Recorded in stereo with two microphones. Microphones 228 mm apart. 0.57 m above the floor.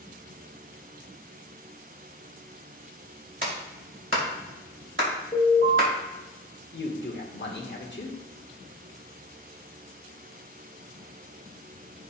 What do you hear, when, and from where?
3.4 s a clap: 60° right (ahead or behind), 2.5 m
5.3 s an alarm: 30° left (ahead or behind), 3 m
6.7 s a man speaking: 50° left (ahead or behind), 1.3 m